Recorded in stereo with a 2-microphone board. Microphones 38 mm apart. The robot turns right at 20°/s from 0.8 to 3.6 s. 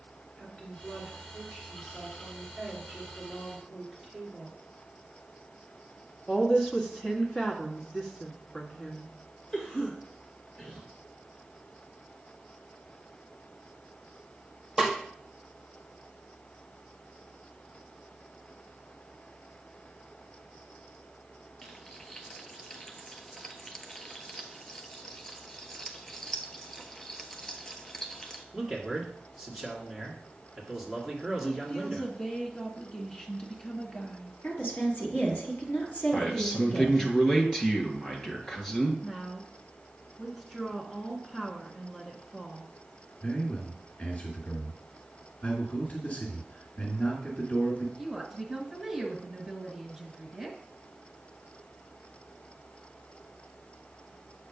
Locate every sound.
0.4 s a woman speaking: 140° left, 2.5 m; by 4.6 s 165° right, 2.5 m
6.3 s a woman speaking: 25° left (ahead or behind), 1.6 m
9.5 s a cough: 20° left (ahead or behind), 3 m
14.8 s a snare drum: 5° right (ahead or behind), 2.0 m
21.6 s frying: 15° left (ahead or behind), 0.9 m
28.5 s a man speaking: centre (ahead or behind), 1.9 m
31.4 s a woman speaking: 20° left (ahead or behind), 1.1 m
34.4 s a woman speaking: 50° left (ahead or behind), 2.5 m
36.1 s a man speaking: 15° left (ahead or behind), 1.6 m
39.0 s a woman speaking: 5° left (ahead or behind), 1.2 m
43.2 s a man speaking: 40° left (ahead or behind), 1.8 m
48.0 s a woman speaking: 5° right (ahead or behind), 1.3 m